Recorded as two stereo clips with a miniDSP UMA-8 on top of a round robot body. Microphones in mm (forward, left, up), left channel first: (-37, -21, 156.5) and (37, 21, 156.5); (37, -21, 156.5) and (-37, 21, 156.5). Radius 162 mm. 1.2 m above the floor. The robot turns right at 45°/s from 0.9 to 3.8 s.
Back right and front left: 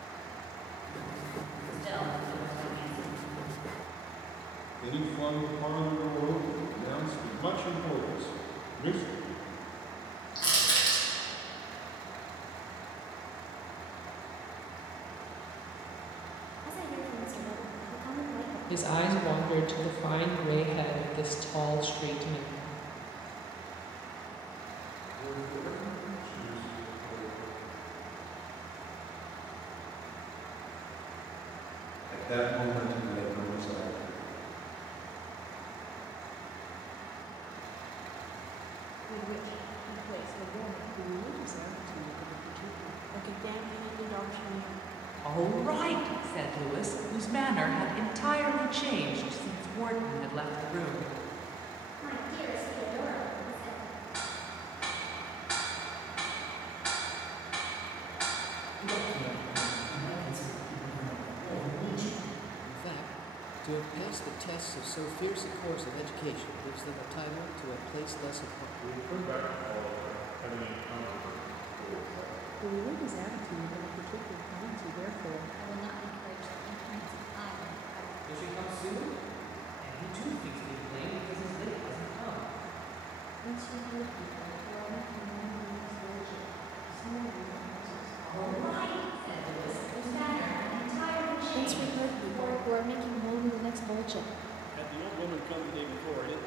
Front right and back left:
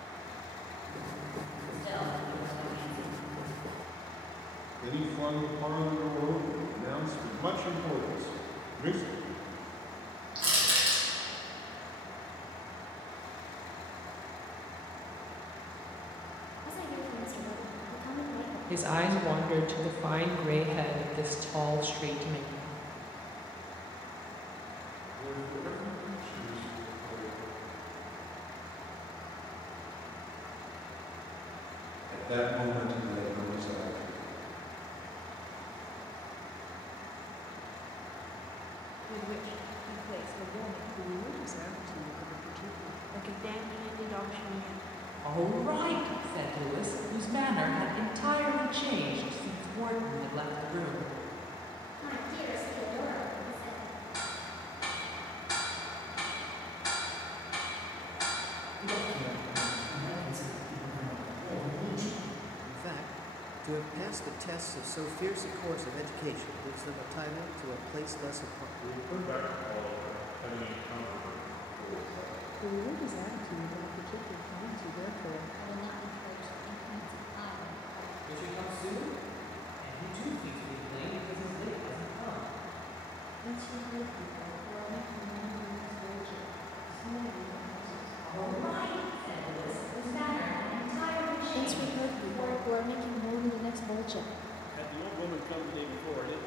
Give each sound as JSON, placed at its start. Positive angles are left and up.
{"t": 1.7, "sound": "a woman speaking", "azimuth_deg": -65, "distance_m": 4.0}
{"t": 4.8, "sound": "a man speaking", "azimuth_deg": -155, "distance_m": 1.5}
{"t": 10.3, "sound": "crushing", "azimuth_deg": 170, "distance_m": 2.0}
{"t": 16.6, "sound": "a woman speaking", "azimuth_deg": -45, "distance_m": 1.4}
{"t": 18.7, "sound": "a woman speaking", "azimuth_deg": -140, "distance_m": 1.1}
{"t": 25.1, "sound": "a man speaking", "azimuth_deg": -130, "distance_m": 3.5}
{"t": 32.1, "sound": "a man speaking", "azimuth_deg": 155, "distance_m": 3.0}
{"t": 39.1, "sound": "a woman speaking", "azimuth_deg": -95, "distance_m": 1.0}
{"t": 40.9, "sound": "a woman speaking", "azimuth_deg": 60, "distance_m": 0.8}
{"t": 43.1, "sound": "a woman speaking", "azimuth_deg": 75, "distance_m": 1.0}
{"t": 45.2, "sound": "a woman speaking", "azimuth_deg": 120, "distance_m": 1.6}
{"t": 52.0, "sound": "a woman speaking", "azimuth_deg": -40, "distance_m": 4.0}
{"t": 54.1, "sound": "ticking", "azimuth_deg": -75, "distance_m": 0.9}
{"t": 58.8, "sound": "a man speaking", "azimuth_deg": -165, "distance_m": 3.5}
{"t": 62.6, "sound": "a man speaking", "azimuth_deg": -150, "distance_m": 0.6}
{"t": 68.8, "sound": "a man speaking", "azimuth_deg": -5, "distance_m": 1.4}
{"t": 72.6, "sound": "a woman speaking", "azimuth_deg": -30, "distance_m": 0.7}
{"t": 75.6, "sound": "a woman speaking", "azimuth_deg": -65, "distance_m": 1.3}
{"t": 78.2, "sound": "a man speaking", "azimuth_deg": -55, "distance_m": 1.6}
{"t": 83.4, "sound": "a woman speaking", "azimuth_deg": -100, "distance_m": 1.7}
{"t": 88.2, "sound": "a woman speaking", "azimuth_deg": 15, "distance_m": 4.0}
{"t": 91.5, "sound": "a woman speaking", "azimuth_deg": 5, "distance_m": 0.5}
{"t": 94.7, "sound": "a man speaking", "azimuth_deg": 10, "distance_m": 1.0}